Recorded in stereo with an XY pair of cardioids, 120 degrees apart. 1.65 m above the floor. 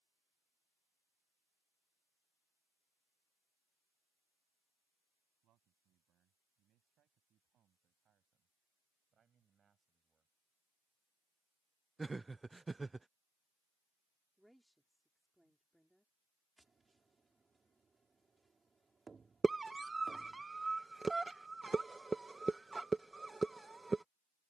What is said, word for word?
Welcome to me, Byrne. You may strike a few poems that are tiresome, but I mean the mass of his work. Gracious, exclaimed Brenda.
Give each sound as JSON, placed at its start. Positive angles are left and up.
{"t": 5.4, "sound": "a man speaking", "azimuth_deg": -65}
{"t": 12.0, "sound": "laughter", "azimuth_deg": -15}
{"t": 14.4, "sound": "a woman speaking", "azimuth_deg": 0}
{"t": 16.6, "sound": "tapping", "azimuth_deg": -25}
{"t": 19.4, "sound": "a scream", "azimuth_deg": -20}